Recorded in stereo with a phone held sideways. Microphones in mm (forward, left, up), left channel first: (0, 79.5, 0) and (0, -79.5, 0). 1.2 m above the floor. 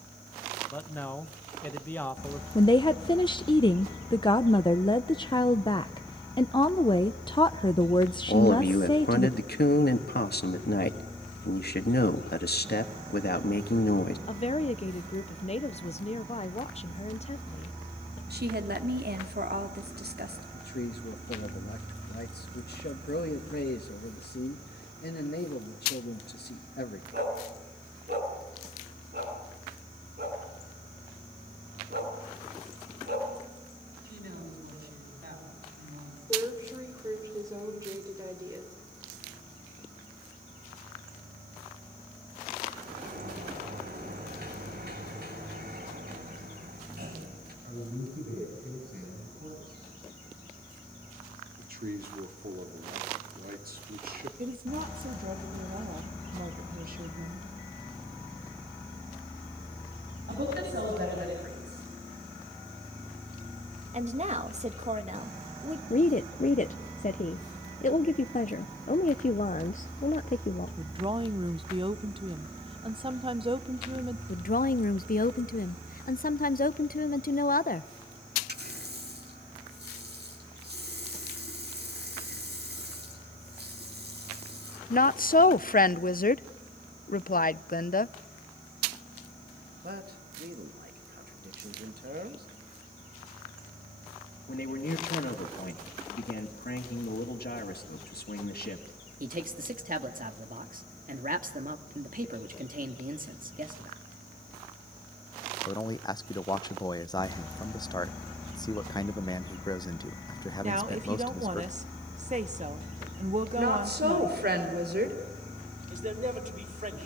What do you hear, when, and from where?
0.7 s a man speaking: 10° left (ahead or behind), 1.2 m
2.5 s a woman speaking: 30° left (ahead or behind), 0.6 m
8.3 s a man speaking: 80° left, 1.8 m
14.3 s a woman speaking: 40° left (ahead or behind), 0.7 m
18.3 s a woman speaking: 80° right, 2.5 m
20.5 s a man speaking: 80° left, 1.6 m
27.1 s a dog barking: 80° right, 6 m
34.0 s a woman speaking: 75° right (ahead or behind), 10 m
36.3 s a woman speaking: 20° right (ahead or behind), 5 m
42.8 s a sliding door: 75° right (ahead or behind), 7.5 m
47.6 s a man speaking: 70° right (ahead or behind), 9 m
51.6 s a man speaking: 65° right (ahead or behind), 2.5 m
54.4 s a woman speaking: 60° right (ahead or behind), 2.0 m
60.3 s a woman speaking: 85° right, 9.5 m
63.9 s a woman speaking: 45° right (ahead or behind), 1.9 m
65.9 s a woman speaking: 50° left (ahead or behind), 0.6 m
70.8 s a woman speaking: 30° right (ahead or behind), 0.7 m
74.3 s a woman speaking: 60° left (ahead or behind), 0.6 m
78.5 s a running tap: 85° right, 5.5 m
84.9 s a woman speaking: 60° left (ahead or behind), 0.6 m
89.8 s a man speaking: 75° right (ahead or behind), 2.5 m
94.5 s a man speaking: 65° left (ahead or behind), 2.5 m
99.2 s a man speaking: 55° right (ahead or behind), 2 m
105.7 s a man speaking: 25° left (ahead or behind), 0.6 m
110.6 s a woman speaking: 45° right (ahead or behind), 1.5 m
113.5 s a woman speaking: 85° right, 3.5 m
115.9 s a man speaking: 50° right (ahead or behind), 4.5 m